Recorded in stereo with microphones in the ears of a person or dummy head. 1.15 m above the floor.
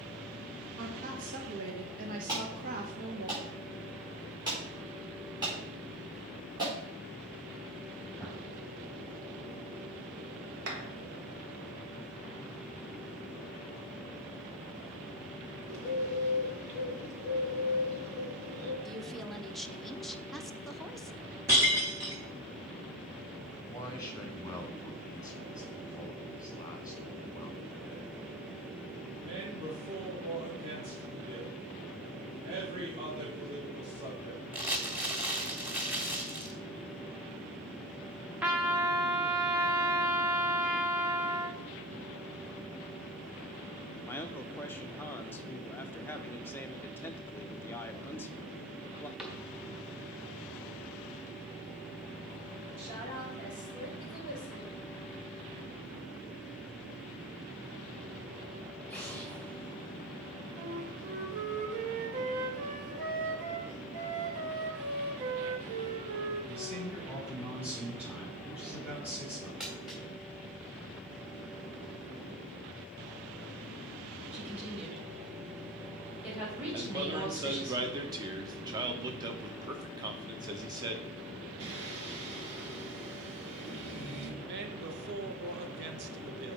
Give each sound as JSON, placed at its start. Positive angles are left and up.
{"t": 0.8, "sound": "a woman speaking", "side_deg": -45, "distance_m": 1.1}
{"t": 2.3, "sound": "an alarm", "side_deg": -20, "distance_m": 4.0}
{"t": 8.2, "sound": "a gunshot", "side_deg": -5, "distance_m": 4.0}
{"t": 10.7, "sound": "a clap", "side_deg": -65, "distance_m": 1.8}
{"t": 15.7, "sound": "a bird", "side_deg": -55, "distance_m": 2.5}
{"t": 18.9, "sound": "a woman speaking", "side_deg": 0, "distance_m": 0.6}
{"t": 21.5, "sound": "breaking glass", "side_deg": -15, "distance_m": 0.7}
{"t": 23.5, "sound": "a man speaking", "side_deg": 15, "distance_m": 1.7}
{"t": 29.2, "sound": "a man speaking", "side_deg": -30, "distance_m": 4.0}
{"t": 34.5, "sound": "crumpling", "side_deg": -10, "distance_m": 1.6}
{"t": 38.4, "sound": "a trumpet", "side_deg": -5, "distance_m": 0.8}
{"t": 44.0, "sound": "a man speaking", "side_deg": 10, "distance_m": 0.6}
{"t": 49.2, "sound": "a cupboard door", "side_deg": 0, "distance_m": 1.3}
{"t": 52.8, "sound": "a woman speaking", "side_deg": -60, "distance_m": 3.5}
{"t": 58.9, "sound": "an explosion", "side_deg": 10, "distance_m": 1.2}
{"t": 60.6, "sound": "a flute", "side_deg": -45, "distance_m": 1.3}
{"t": 66.5, "sound": "a man speaking", "side_deg": -10, "distance_m": 4.5}
{"t": 69.6, "sound": "crumpling", "side_deg": 0, "distance_m": 2.5}
{"t": 74.3, "sound": "a woman speaking", "side_deg": -10, "distance_m": 3.5}
{"t": 76.7, "sound": "a man speaking", "side_deg": -20, "distance_m": 1.1}
{"t": 81.6, "sound": "singing", "side_deg": -65, "distance_m": 2.5}
{"t": 84.4, "sound": "a man speaking", "side_deg": -60, "distance_m": 1.3}